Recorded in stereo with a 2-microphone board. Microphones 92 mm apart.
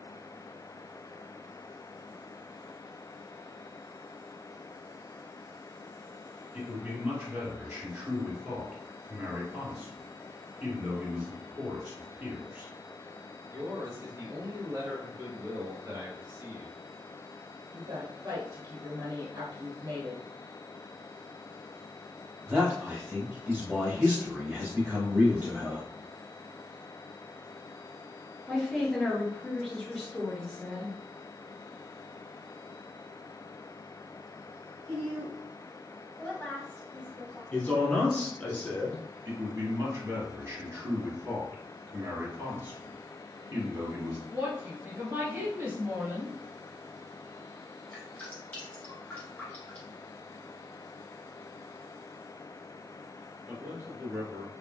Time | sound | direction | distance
6.5 | a man speaking | 20° right (ahead or behind) | 2.0 m
13.5 | a man speaking | 35° right (ahead or behind) | 1.5 m
17.7 | a woman speaking | 45° right (ahead or behind) | 1.5 m
22.5 | a man speaking | 25° right (ahead or behind) | 1.8 m
28.5 | a woman speaking | 10° left (ahead or behind) | 1.4 m
34.9 | a woman speaking | 20° right (ahead or behind) | 1.4 m
36.2 | a woman speaking | 15° left (ahead or behind) | 1.8 m
37.5 | a man speaking | 20° left (ahead or behind) | 1.1 m
39.2 | a man speaking | 25° right (ahead or behind) | 1.7 m
44.3 | a woman speaking | 20° right (ahead or behind) | 1.8 m
47.9 | dripping | 15° left (ahead or behind) | 1.7 m
53.5 | a man speaking | 30° right (ahead or behind) | 1.9 m